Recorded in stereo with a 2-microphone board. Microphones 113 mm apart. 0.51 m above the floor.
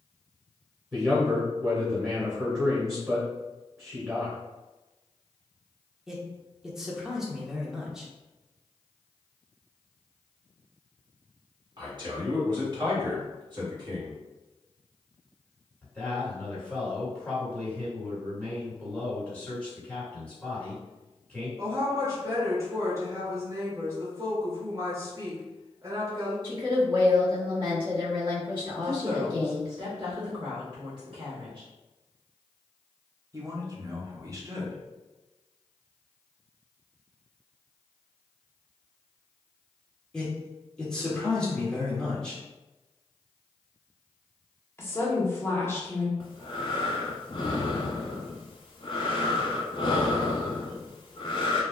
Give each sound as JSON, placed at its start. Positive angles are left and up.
{"t": 0.9, "sound": "a man speaking", "side_deg": -25, "distance_m": 1.0}
{"t": 6.1, "sound": "a man speaking", "side_deg": -5, "distance_m": 0.8}
{"t": 11.8, "sound": "a man speaking", "side_deg": -40, "distance_m": 1.5}
{"t": 15.8, "sound": "a man speaking", "side_deg": 15, "distance_m": 1.9}
{"t": 21.6, "sound": "a woman speaking", "side_deg": -35, "distance_m": 1.9}
{"t": 26.4, "sound": "a woman speaking", "side_deg": -45, "distance_m": 1.9}
{"t": 28.8, "sound": "a woman speaking", "side_deg": -45, "distance_m": 1.9}
{"t": 33.3, "sound": "a man speaking", "side_deg": -30, "distance_m": 0.7}
{"t": 40.1, "sound": "a man speaking", "side_deg": 10, "distance_m": 1.3}
{"t": 44.8, "sound": "a woman speaking", "side_deg": 20, "distance_m": 0.9}
{"t": 46.2, "sound": "breathing", "side_deg": 45, "distance_m": 0.8}